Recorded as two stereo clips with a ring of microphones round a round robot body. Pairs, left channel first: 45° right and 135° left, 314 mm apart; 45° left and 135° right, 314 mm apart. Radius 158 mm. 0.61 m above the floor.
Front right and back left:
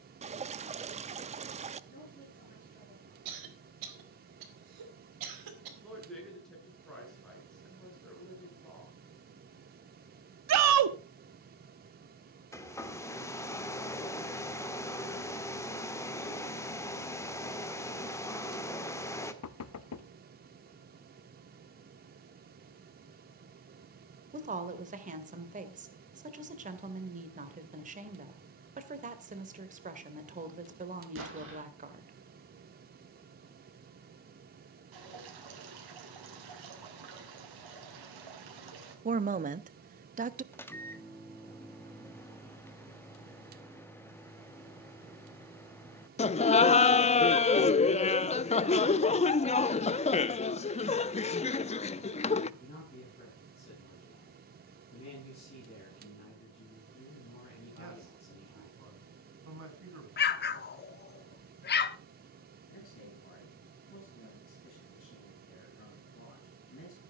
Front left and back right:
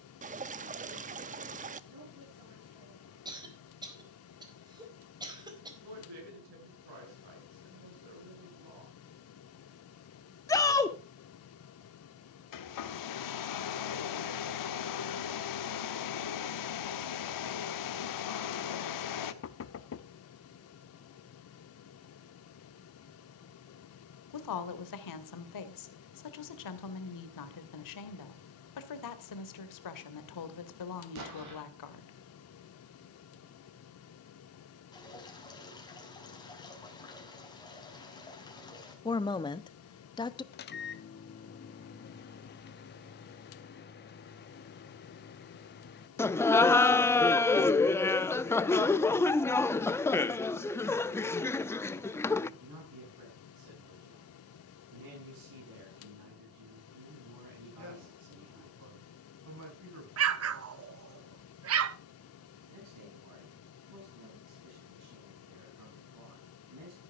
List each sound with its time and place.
0.2 s dripping: 175° right, 0.7 m
1.9 s a woman speaking: 110° right, 7 m
3.2 s a cough: 150° left, 4 m
5.8 s a woman speaking: 135° right, 6.5 m
10.5 s a shout: 120° left, 0.9 m
12.5 s a hair dryer: 35° left, 1.4 m
19.4 s knocking: 5° right, 0.8 m
24.3 s a woman speaking: 70° left, 2 m
31.1 s an explosion: 175° right, 5 m
34.9 s dripping: 120° left, 4 m
39.0 s a woman speaking: 105° left, 0.6 m
40.5 s a microwave: 35° left, 0.9 m
46.2 s laughter: 20° right, 0.6 m
52.6 s a man speaking: 115° right, 7 m
57.8 s a man speaking: 175° right, 7.5 m
60.2 s an explosion: 100° right, 1.0 m
62.7 s a man speaking: 105° right, 6 m